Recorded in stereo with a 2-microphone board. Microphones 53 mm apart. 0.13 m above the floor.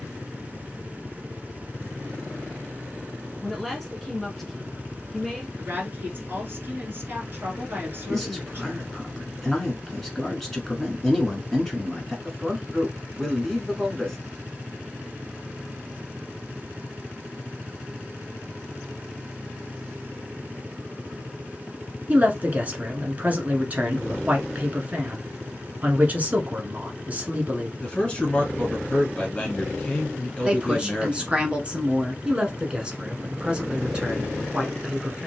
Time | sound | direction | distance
3.4 | a woman speaking | centre (ahead or behind) | 1.4 m
5.6 | a woman speaking | 40° right (ahead or behind) | 2 m
8.1 | a man speaking | 5° left (ahead or behind) | 1.1 m
12.2 | a man speaking | 10° left (ahead or behind) | 1.2 m
22.1 | a man speaking | 30° right (ahead or behind) | 1.2 m
27.8 | a man speaking | 20° left (ahead or behind) | 1.3 m
30.4 | a woman speaking | 20° right (ahead or behind) | 1.1 m
32.2 | a man speaking | 20° right (ahead or behind) | 1.2 m